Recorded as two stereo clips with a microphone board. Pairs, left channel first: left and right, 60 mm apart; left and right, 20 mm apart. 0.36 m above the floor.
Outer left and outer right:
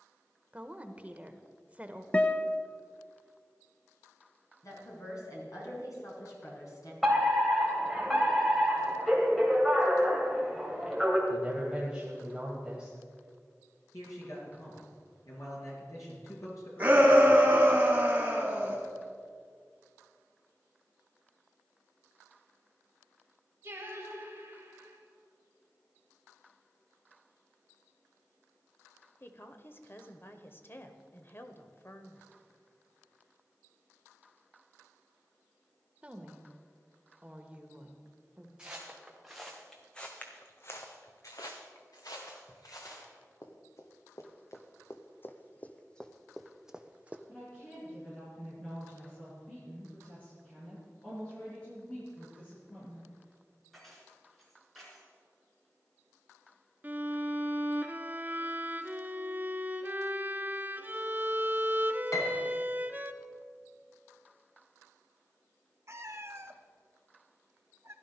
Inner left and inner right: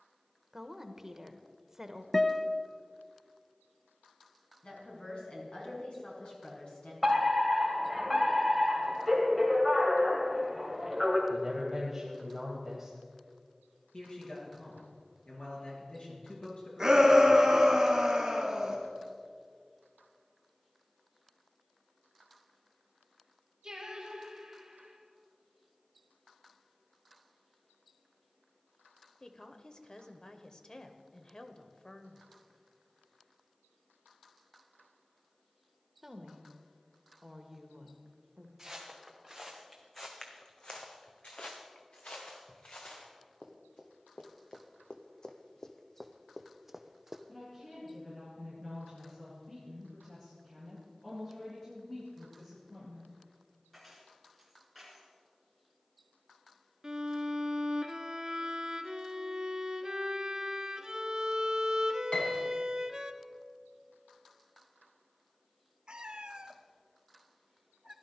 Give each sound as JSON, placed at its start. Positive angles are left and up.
{"t": 0.5, "sound": "a woman speaking", "side_deg": -25, "distance_m": 0.8}
{"t": 2.1, "sound": "a guitar", "side_deg": 25, "distance_m": 0.5}
{"t": 4.6, "sound": "a woman speaking", "side_deg": 70, "distance_m": 4.0}
{"t": 7.0, "sound": "a fire alarm", "side_deg": 0, "distance_m": 3.0}
{"t": 11.3, "sound": "a woman speaking", "side_deg": -15, "distance_m": 1.8}
{"t": 13.9, "sound": "a man speaking", "side_deg": 75, "distance_m": 5.0}
{"t": 16.8, "sound": "a shout", "side_deg": -25, "distance_m": 3.5}
{"t": 23.6, "sound": "singing", "side_deg": -40, "distance_m": 2.0}
{"t": 29.2, "sound": "a woman speaking", "side_deg": 40, "distance_m": 1.0}
{"t": 36.0, "sound": "a woman speaking", "side_deg": -20, "distance_m": 1.1}
{"t": 38.6, "sound": "footsteps", "side_deg": -15, "distance_m": 3.0}
{"t": 43.4, "sound": "running footsteps", "side_deg": 65, "distance_m": 1.7}
{"t": 47.3, "sound": "a woman speaking", "side_deg": 20, "distance_m": 4.5}
{"t": 53.7, "sound": "keys jangling", "side_deg": 0, "distance_m": 3.5}
{"t": 56.8, "sound": "a violin", "side_deg": -30, "distance_m": 0.7}
{"t": 62.1, "sound": "a piano", "side_deg": 70, "distance_m": 2.5}
{"t": 65.9, "sound": "a cat meowing", "side_deg": -55, "distance_m": 0.9}